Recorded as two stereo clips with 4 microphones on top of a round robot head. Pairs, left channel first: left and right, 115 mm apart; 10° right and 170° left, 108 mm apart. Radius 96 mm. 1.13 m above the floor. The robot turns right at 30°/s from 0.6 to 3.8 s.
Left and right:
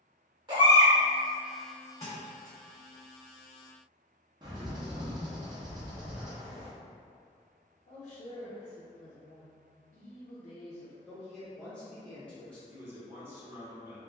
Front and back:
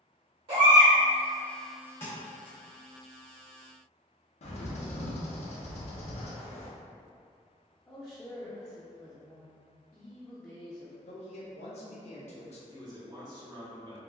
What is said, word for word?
Oh, sure. This is like one of the evil days of Tokyo once began to explode. It was it once surrounded by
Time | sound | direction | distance
0.5 | a baby crying | 140° right | 1.0 m
2.0 | a thud | 35° left | 0.6 m
4.4 | a bird | 30° right | 0.5 m
7.9 | a man speaking | 65° left | 0.6 m
11.1 | a man speaking | 10° left | 0.8 m
12.7 | a man speaking | 155° right | 1.0 m